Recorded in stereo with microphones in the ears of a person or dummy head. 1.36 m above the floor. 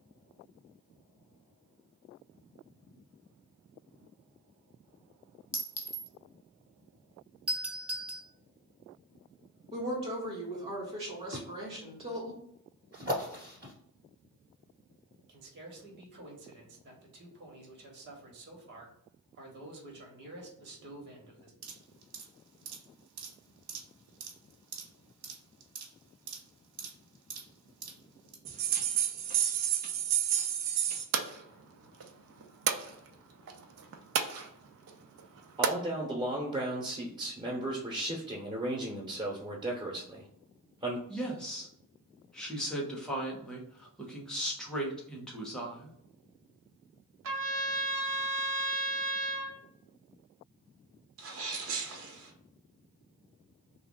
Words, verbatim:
We worked over you with artificial respiration until... It can scarcely be coincidence that the two ponies which have suffered so far are those which are nearest the stove end of the... All down the long brown seats, members were shifting and arranging themselves more decorously. Un yes, she said defiantly, looking straight into his eye.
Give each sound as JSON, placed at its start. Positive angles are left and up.
{"t": 5.5, "sound": "a clink", "side_deg": 15, "distance_m": 0.6}
{"t": 7.5, "sound": "a doorbell", "side_deg": -5, "distance_m": 0.7}
{"t": 9.7, "sound": "a woman speaking", "side_deg": -25, "distance_m": 1.2}
{"t": 11.3, "sound": "a thud", "side_deg": -10, "distance_m": 1.8}
{"t": 15.3, "sound": "a man speaking", "side_deg": -50, "distance_m": 1.3}
{"t": 21.6, "sound": "dripping", "side_deg": -85, "distance_m": 1.2}
{"t": 28.4, "sound": "a bell", "side_deg": -45, "distance_m": 0.8}
{"t": 31.1, "sound": "hammering", "side_deg": -65, "distance_m": 0.6}
{"t": 35.6, "sound": "a man speaking", "side_deg": -25, "distance_m": 0.8}
{"t": 41.1, "sound": "a woman speaking", "side_deg": 5, "distance_m": 0.9}
{"t": 47.2, "sound": "a trumpet", "side_deg": -65, "distance_m": 1.1}
{"t": 51.2, "sound": "a sneeze", "side_deg": -70, "distance_m": 1.1}